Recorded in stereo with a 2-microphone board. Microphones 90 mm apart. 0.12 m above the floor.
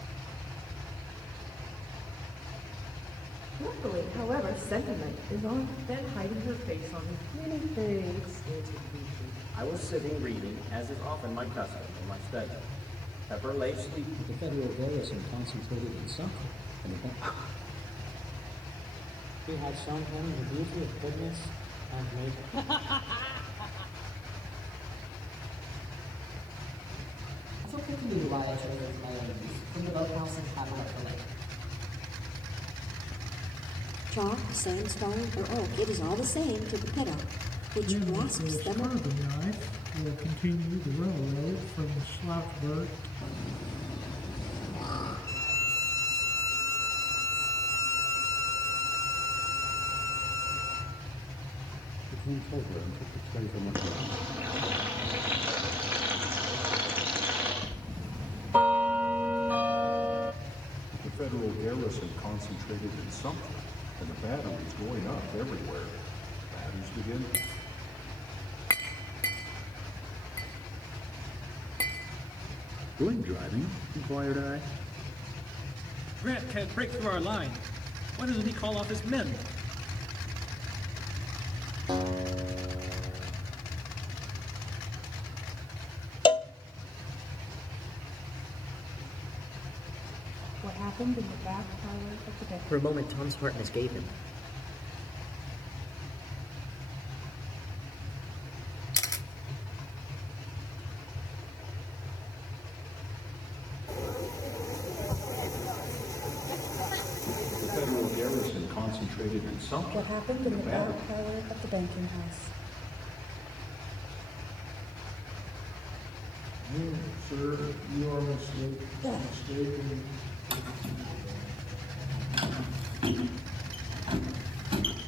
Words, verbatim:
Luckily, however, Sentiment is on, then hiding her face on many things. I was sitting reading, as is often my custom, in my study. Pepper lay sleeping. The federal garrison concentrated in something. And he had shown him the beauty of goodness and nature. It's okay to me why I chose my enemies from the boathouse and travel up the lake. Chalk, sandstone, or oak, it is all the same to the pedo, which grasps them up. The knife will continue the railroad from Schlossberg. He came over and took the tray from the The federal garrison concentrated in something. And the batteries going up everywhere. Batteries begin. Going driving? Inquired I. Grant can't break through our line. Why doesn't he call off his men? What happened in the back parlor of the bed? For a moment, Tom's heart misgave him. The federal garrison concentrated in something. What happened in the back parlor of the banking house? Mm, sir, you are mistaken. Yeah. mistaken.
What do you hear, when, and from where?
3.6 s a woman speaking: 20° right (ahead or behind), 9 m; by 5.8 s 15° right (ahead or behind), 7.5 m
5.9 s a woman speaking: 15° right (ahead or behind), 7 m
7.3 s a woman speaking: 5° left (ahead or behind), 4.5 m
9.5 s a man speaking: 5° right (ahead or behind), 6.5 m
14.2 s a man speaking: 70° right (ahead or behind), 5 m
17.2 s breathing: 10° left (ahead or behind), 7.5 m
19.5 s a man speaking: 55° right (ahead or behind), 4.5 m
22.5 s laughter: 45° left (ahead or behind), 2.5 m
27.6 s a man speaking: 75° right (ahead or behind), 8 m
34.1 s a woman speaking: 60° left (ahead or behind), 2.5 m
37.9 s a man speaking: 25° left (ahead or behind), 1.8 m
43.2 s laughter: 55° left (ahead or behind), 4 m
45.3 s a violin: 30° left (ahead or behind), 1.1 m
52.1 s a man speaking: 70° left (ahead or behind), 5 m
53.8 s frying: 25° right (ahead or behind), 9 m
57.6 s a bell: 20° right (ahead or behind), 2 m
60.9 s a man speaking: 35° left (ahead or behind), 7 m
67.3 s tapping: 45° left (ahead or behind), 4 m
73.0 s a man speaking: 20° right (ahead or behind), 1.1 m
76.2 s a man speaking: 10° left (ahead or behind), 1.5 m
81.9 s a guitar: 55° right (ahead or behind), 4 m
86.2 s a cowbell: 65° left (ahead or behind), 0.5 m
90.6 s a woman speaking: 10° right (ahead or behind), 3.5 m
92.7 s a man speaking: 35° left (ahead or behind), 1.3 m
98.9 s a camera shutter: 40° left (ahead or behind), 0.5 m
103.9 s frying: 40° left (ahead or behind), 0.6 m
107.5 s a man speaking: 10° left (ahead or behind), 10 m
109.9 s a woman speaking: 55° right (ahead or behind), 1.9 m
116.6 s a man speaking: 25° right (ahead or behind), 6 m
119.0 s a gasp: 30° left (ahead or behind), 3.5 m
120.5 s footsteps: 80° right, 5 m; by 125.0 s 75° right (ahead or behind), 7.5 m